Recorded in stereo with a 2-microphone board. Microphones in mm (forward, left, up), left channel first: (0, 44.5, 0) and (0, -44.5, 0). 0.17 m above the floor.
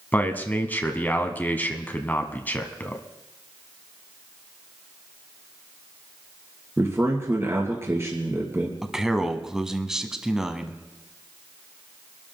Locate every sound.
0.1 s a man speaking: 20° left (ahead or behind), 1.1 m
6.8 s a man speaking: 30° right (ahead or behind), 2.5 m
8.8 s a man speaking: 5° right (ahead or behind), 1.0 m